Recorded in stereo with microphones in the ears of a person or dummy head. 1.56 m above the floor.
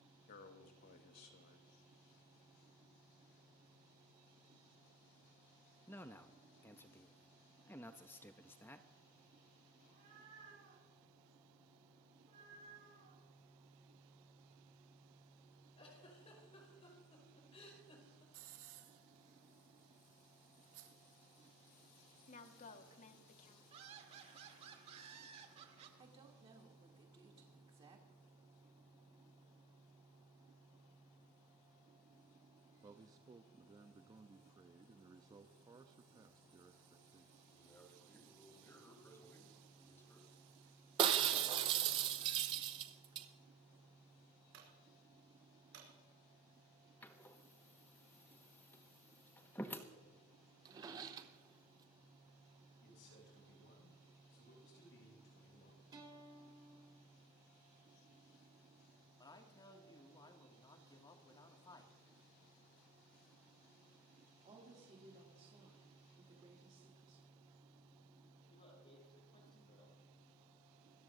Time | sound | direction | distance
0.3 | a man speaking | 55° left (ahead or behind) | 1.5 m
5.9 | a man speaking | 15° left (ahead or behind) | 0.5 m
9.8 | a cat meowing | 55° right (ahead or behind) | 8 m
15.8 | a giggle | 40° left (ahead or behind) | 5 m
18.3 | a hiss | 80° right | 2.5 m
22.3 | a woman speaking | 50° left (ahead or behind) | 1.5 m
23.7 | laughter | 30° right (ahead or behind) | 2.5 m
26.0 | a woman speaking | 35° right (ahead or behind) | 2.5 m
32.8 | a man speaking | 20° right (ahead or behind) | 0.6 m
37.5 | a man speaking | 15° left (ahead or behind) | 4 m
41.0 | breaking glass | 20° right (ahead or behind) | 0.9 m
44.5 | a clunk | 75° right (ahead or behind) | 5.5 m
47.0 | a door slam | 20° left (ahead or behind) | 1.2 m
50.6 | a drawer | 15° right (ahead or behind) | 0.8 m
52.8 | a man speaking | 75° left (ahead or behind) | 7 m
55.9 | a guitar | 20° right (ahead or behind) | 2.5 m
59.2 | a man speaking | 20° left (ahead or behind) | 2 m
64.5 | a woman speaking | 25° right (ahead or behind) | 2.5 m
68.5 | a man speaking | 45° left (ahead or behind) | 5.5 m